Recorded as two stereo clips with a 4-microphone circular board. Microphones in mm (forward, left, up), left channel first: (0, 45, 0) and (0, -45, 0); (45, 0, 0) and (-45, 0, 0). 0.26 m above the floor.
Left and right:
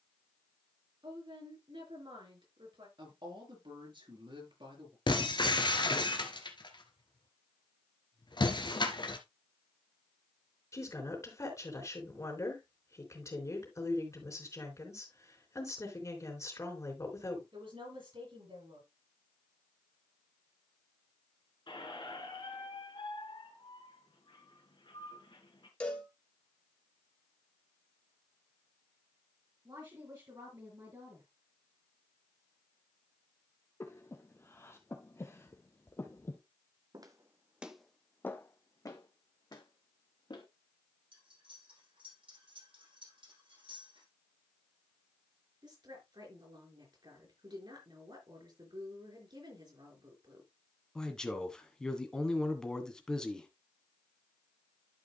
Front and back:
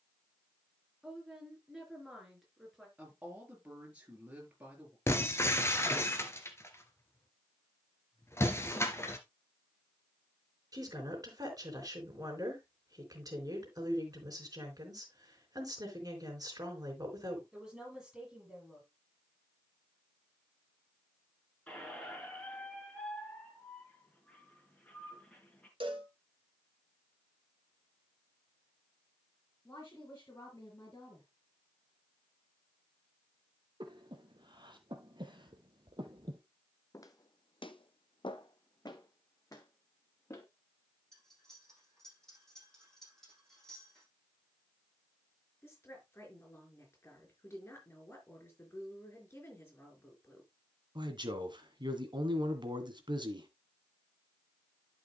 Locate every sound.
1.0 s a woman speaking: 90° right, 4 m
3.0 s a woman speaking: 105° right, 4.5 m
5.1 s breaking glass: 60° left, 1.3 m
10.7 s a woman speaking: 140° left, 3.5 m
17.5 s a woman speaking: 95° right, 8.5 m
21.7 s a squeak: 75° left, 2.5 m
25.8 s a cowbell: 165° left, 2 m
29.6 s a woman speaking: 55° right, 2.5 m
33.8 s breathing: 150° left, 1.5 m
36.9 s footsteps: 50° right, 0.9 m; by 40.5 s 60° left, 2.5 m
41.1 s cutlery clinking: 85° right, 7 m
45.6 s a woman speaking: 60° right, 4.5 m
51.0 s a man speaking: 170° left, 1.8 m